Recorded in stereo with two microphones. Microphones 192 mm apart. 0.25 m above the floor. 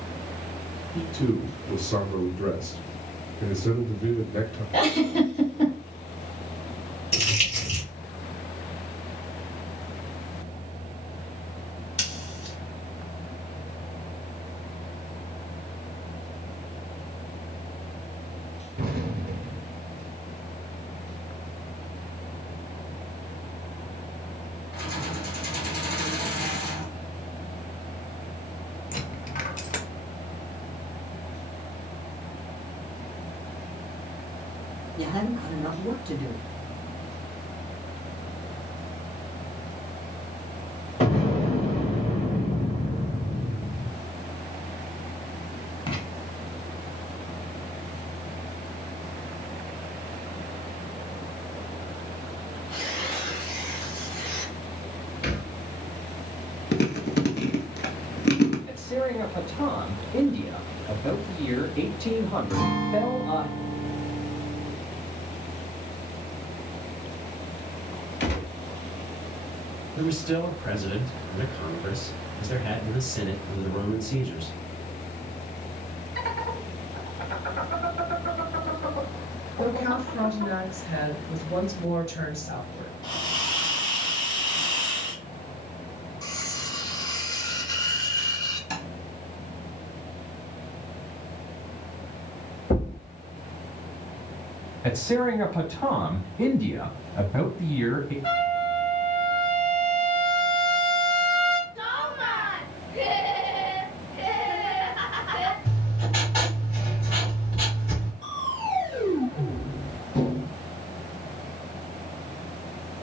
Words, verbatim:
He, too, was somberly dressed, and instead of the vivid necktie... You haven't got enough work to do. At Seringapatam, India, about the year eighteen hundred, fell a There was still a president and a Congress, as there had been a Senate under the Roman Caesars. Though Count Frontenac's head was once more turned southward. At Seringapatam, India, about the year...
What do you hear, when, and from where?
0.9 s a man speaking: 45° left (ahead or behind), 2.0 m
4.7 s a giggle: 40° left (ahead or behind), 1.6 m
7.1 s crumpling: 35° left (ahead or behind), 2 m
12.0 s scissors: 35° left (ahead or behind), 2 m
18.8 s an explosion: 55° right (ahead or behind), 0.6 m
24.7 s keys jangling: 70° left (ahead or behind), 1.6 m
28.9 s a dropped coin: 45° left (ahead or behind), 0.6 m
35.0 s a man speaking: 25° right (ahead or behind), 1.4 m
41.0 s an explosion: 35° left (ahead or behind), 1.4 m
45.9 s writing: 25° left (ahead or behind), 0.8 m
52.7 s tearing paper: 25° left (ahead or behind), 2 m
55.2 s a thud: 60° left (ahead or behind), 1.1 m
56.7 s chewing: 65° left (ahead or behind), 0.6 m
58.7 s a man speaking: 30° left (ahead or behind), 1.8 m
62.5 s a guitar: 15° left (ahead or behind), 1.5 m
68.2 s a gunshot: 75° left (ahead or behind), 0.8 m
70.0 s a man speaking: 45° left (ahead or behind), 2 m
76.2 s laughter: 55° left (ahead or behind), 2.5 m
79.6 s a woman speaking: 60° left (ahead or behind), 2 m
83.0 s a hiss: 20° left (ahead or behind), 1.5 m
86.2 s cutlery clinking: 20° left (ahead or behind), 0.5 m
88.7 s tapping: 70° left (ahead or behind), 1.2 m
92.7 s a thud: 70° left (ahead or behind), 1.4 m
94.8 s a man speaking: 10° left (ahead or behind), 1.6 m
98.2 s a trumpet: 30° left (ahead or behind), 1.2 m
101.8 s laughter: 15° right (ahead or behind), 1.1 m
105.7 s writing: 30° left (ahead or behind), 2 m
108.2 s crushing: 80° left, 1.3 m